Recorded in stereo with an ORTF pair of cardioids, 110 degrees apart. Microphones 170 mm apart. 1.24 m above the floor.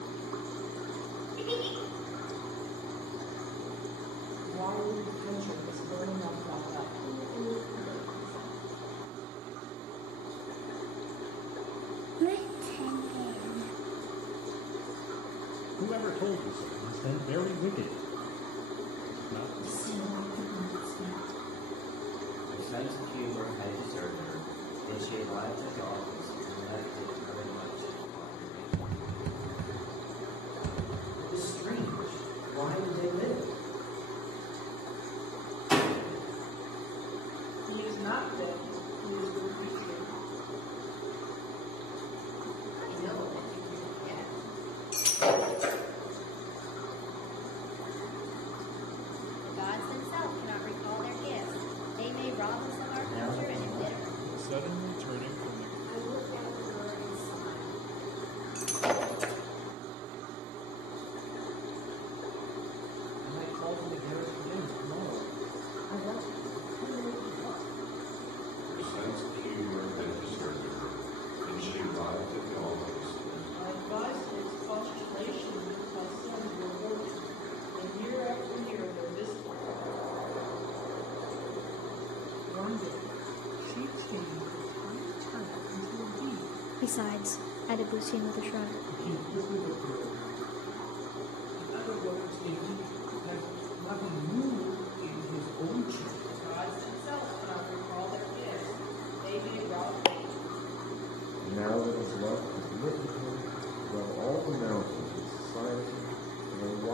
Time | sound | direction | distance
1.4 | a giggle | 10° left | 3.5 m
4.5 | a woman speaking | 30° right | 2 m
7.0 | a woman speaking | 10° left | 3 m
12.2 | a child speaking | 55° right | 0.5 m
15.8 | a man speaking | 50° left | 0.9 m
19.6 | a woman speaking | 20° left | 2.5 m
22.5 | a man speaking | 20° left | 3 m
28.7 | tapping | 65° right | 1.4 m
31.2 | a man speaking | 55° left | 5.5 m
35.7 | a door slam | straight ahead | 2.5 m
37.7 | a woman speaking | 20° left | 2.5 m
42.7 | a woman speaking | 60° left | 4 m
44.9 | breaking glass | 30° left | 3.5 m
49.5 | a woman speaking | 45° left | 1.6 m
53.0 | a man speaking | 20° left | 4.5 m
54.4 | a man speaking | 45° right | 0.7 m
55.9 | a woman speaking | 20° left | 3.5 m
58.5 | breaking glass | straight ahead | 1.4 m
63.2 | a man speaking | 60° right | 1.1 m
65.9 | a man speaking | 20° left | 1.4 m
68.7 | a man speaking | 35° left | 4.5 m
73.5 | a woman speaking | 55° left | 4.5 m
79.5 | an explosion | 30° left | 4.5 m
82.5 | a woman speaking | 15° right | 1.2 m
86.8 | a woman speaking | 65° left | 0.6 m
88.9 | a man speaking | 50° left | 5 m
91.6 | a man speaking | 30° left | 2.0 m
96.3 | a woman speaking | 50° left | 6 m
100.0 | chopping | 30° left | 0.6 m
101.4 | a man speaking | 15° left | 1.3 m